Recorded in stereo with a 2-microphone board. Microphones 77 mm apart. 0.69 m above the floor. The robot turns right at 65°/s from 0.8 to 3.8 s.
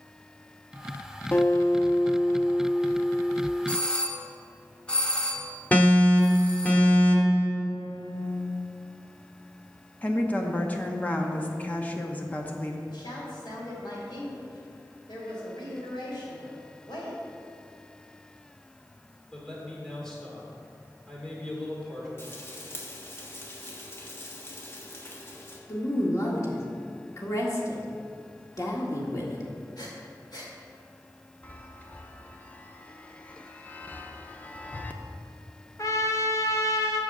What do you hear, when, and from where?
1.3 s a guitar: 20° left (ahead or behind), 0.9 m; by 3.6 s 5° right (ahead or behind), 0.9 m
3.7 s a doorbell: 15° left (ahead or behind), 0.9 m
5.7 s an alarm: 20° left (ahead or behind), 1.4 m
10.0 s a woman speaking: 20° left (ahead or behind), 0.9 m
12.9 s a woman speaking: 75° left (ahead or behind), 3 m
19.3 s a man speaking: 10° left (ahead or behind), 2.5 m
22.2 s frying: 30° left (ahead or behind), 1.4 m
25.7 s a woman speaking: 45° left (ahead or behind), 1.6 m
29.8 s breathing: 60° left (ahead or behind), 1.7 m
31.4 s a chime: 20° left (ahead or behind), 0.6 m
35.8 s a trumpet: 45° left (ahead or behind), 0.8 m